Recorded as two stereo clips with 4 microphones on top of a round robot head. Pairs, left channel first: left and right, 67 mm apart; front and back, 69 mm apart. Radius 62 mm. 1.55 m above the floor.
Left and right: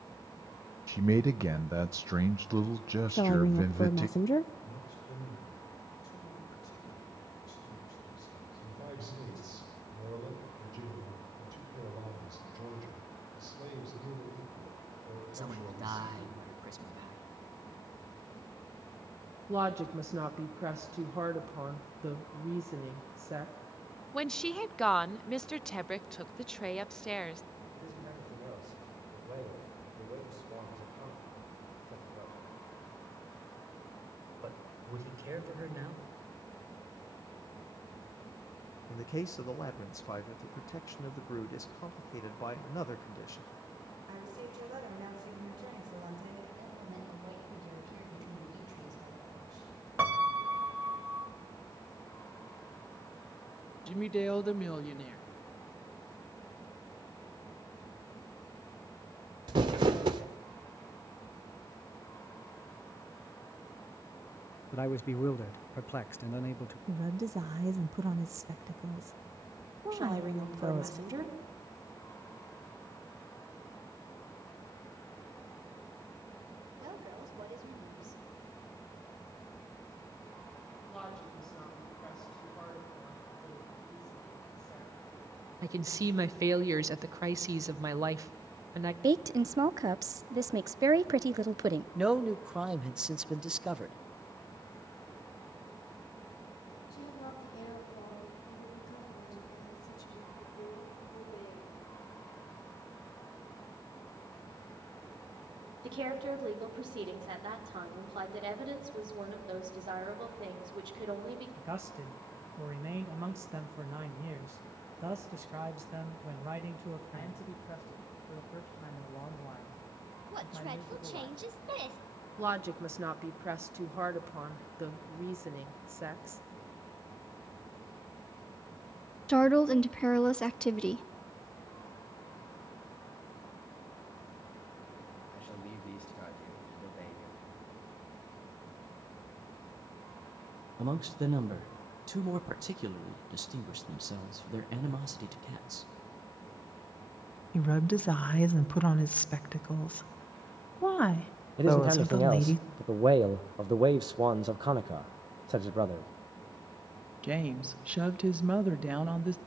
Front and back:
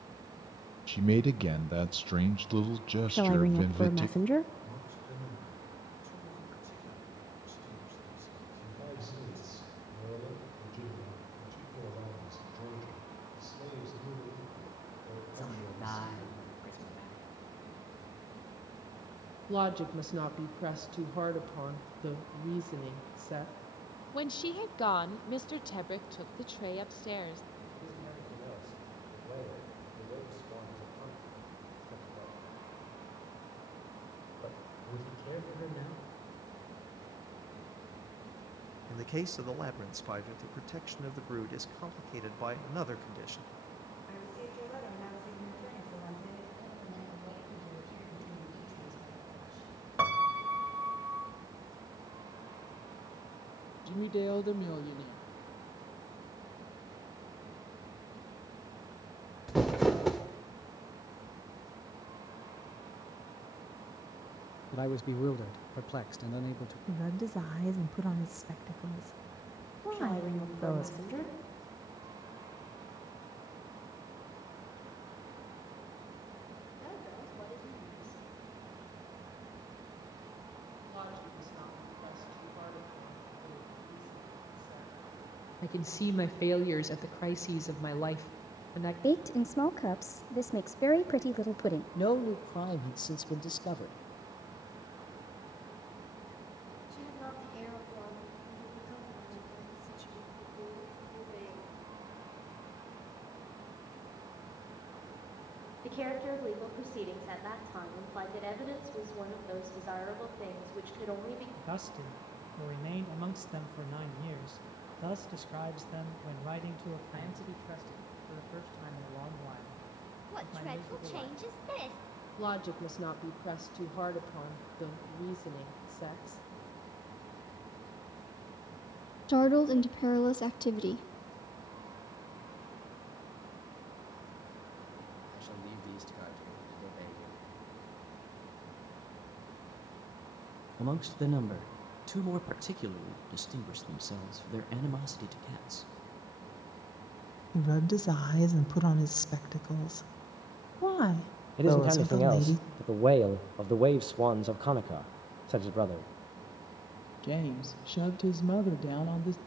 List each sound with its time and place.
0.9 s a man speaking: 155° right, 0.6 m
3.1 s a woman speaking: 70° left, 0.6 m
4.6 s a man speaking: 130° left, 8 m
8.6 s a man speaking: 130° right, 8 m
15.3 s a man speaking: 65° right, 4 m
19.5 s a woman speaking: 150° right, 1.4 m
24.1 s a woman speaking: 10° left, 0.7 m
27.8 s a man speaking: 135° right, 7 m
34.4 s a man speaking: 45° right, 4.5 m
38.9 s a man speaking: 145° left, 1.2 m
44.1 s a woman speaking: 75° right, 7 m
46.6 s a woman speaking: 135° right, 8 m
50.0 s a piano: 135° right, 1.3 m
53.9 s a woman speaking: 10° left, 1.9 m
59.5 s crumpling: 90° right, 2 m
64.7 s a man speaking: 35° left, 0.5 m
66.9 s a woman speaking: 90° right, 0.5 m
69.9 s a woman speaking: 65° right, 6 m
76.8 s a woman speaking: 75° right, 6 m
80.9 s a woman speaking: 175° left, 10 m
85.6 s a woman speaking: 50° right, 1.5 m
89.0 s a woman speaking: 55° right, 0.9 m
92.0 s a man speaking: 10° right, 1.4 m
96.9 s a woman speaking: 95° left, 8.5 m
100.4 s a woman speaking: 110° left, 6.5 m
105.8 s a woman speaking: 110° right, 5 m
111.6 s a man speaking: 150° right, 2 m
117.1 s a man speaking: 155° left, 1.6 m
120.3 s a woman speaking: 100° right, 1.4 m
122.4 s a woman speaking: 35° right, 1.3 m
129.3 s a woman speaking: 10° left, 0.6 m
135.3 s a man speaking: 165° left, 3.5 m
140.8 s a man speaking: 135° right, 1.5 m
147.5 s a woman speaking: 20° left, 1.3 m
151.6 s a man speaking: 140° right, 0.7 m
157.2 s a woman speaking: 20° right, 1.9 m